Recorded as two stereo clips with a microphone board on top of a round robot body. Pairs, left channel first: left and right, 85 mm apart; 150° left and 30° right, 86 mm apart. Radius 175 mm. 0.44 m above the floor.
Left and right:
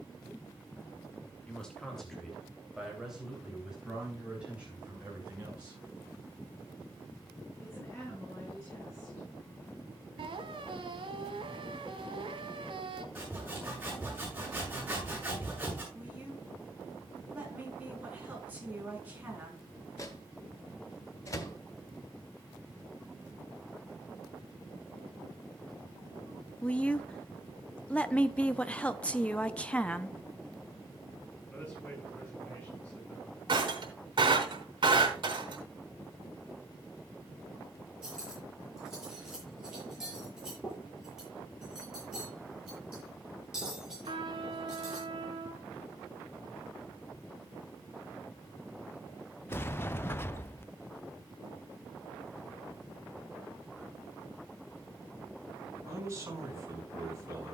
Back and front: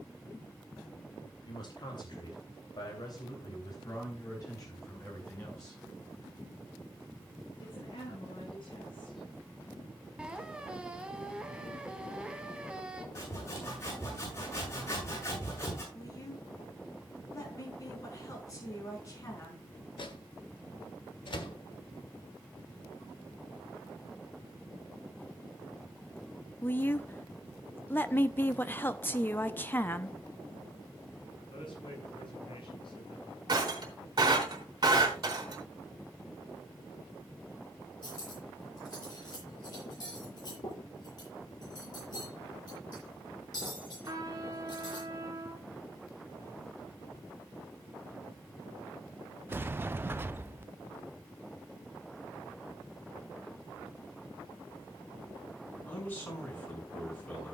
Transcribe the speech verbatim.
You must concentrate by resolutely withdrawing your attention from everything else. It's an animal I detest. Will you let me be what help to you I can? Will you let me be what help to you I can? Let us wait for resignation to sit down. I was sorry for the poor fellow.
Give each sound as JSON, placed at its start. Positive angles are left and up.
{"t": 1.5, "sound": "a man speaking", "azimuth_deg": 170, "distance_m": 3.0}
{"t": 7.6, "sound": "a woman speaking", "azimuth_deg": 165, "distance_m": 8.5}
{"t": 10.2, "sound": "a squeak", "azimuth_deg": -110, "distance_m": 1.2}
{"t": 13.2, "sound": "sawing", "azimuth_deg": -160, "distance_m": 8.0}
{"t": 15.9, "sound": "a woman speaking", "azimuth_deg": -160, "distance_m": 5.0}
{"t": 20.0, "sound": "a microwave", "azimuth_deg": 135, "distance_m": 1.8}
{"t": 26.6, "sound": "a woman speaking", "azimuth_deg": 140, "distance_m": 1.1}
{"t": 31.5, "sound": "a man speaking", "azimuth_deg": 160, "distance_m": 7.0}
{"t": 33.5, "sound": "breaking glass", "azimuth_deg": -70, "distance_m": 4.0}
{"t": 38.0, "sound": "cutlery clinking", "azimuth_deg": -175, "distance_m": 7.5}
{"t": 44.0, "sound": "a trumpet", "azimuth_deg": -85, "distance_m": 4.5}
{"t": 49.5, "sound": "a sliding door", "azimuth_deg": 30, "distance_m": 0.5}
{"t": 55.9, "sound": "a man speaking", "azimuth_deg": -145, "distance_m": 5.5}